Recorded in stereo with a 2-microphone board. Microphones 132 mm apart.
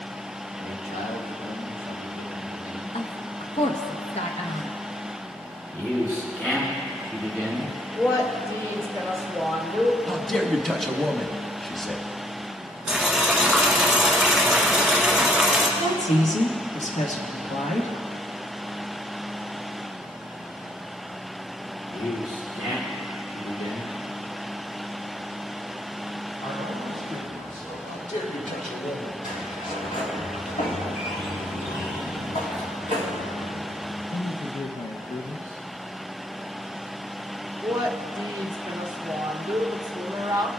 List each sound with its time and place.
0.6 s a man speaking: 60° left (ahead or behind), 1.4 m; by 2.8 s 75° left (ahead or behind), 2 m
2.9 s a woman speaking: 55° left (ahead or behind), 1.0 m
5.7 s a man speaking: 20° left (ahead or behind), 3.5 m
8.0 s a woman speaking: 25° left (ahead or behind), 1.9 m
10.1 s a man speaking: centre (ahead or behind), 0.9 m
12.9 s boiling: centre (ahead or behind), 1.7 m
15.8 s a woman speaking: 65° left (ahead or behind), 1.5 m
21.9 s a man speaking: 50° left (ahead or behind), 1.2 m
26.4 s a man speaking: 60° left (ahead or behind), 3 m
27.9 s a man speaking: 70° left (ahead or behind), 2 m
29.2 s a sliding door: 75° left (ahead or behind), 1.6 m
34.1 s a man speaking: 50° left (ahead or behind), 0.6 m
37.6 s a woman speaking: 30° right (ahead or behind), 0.7 m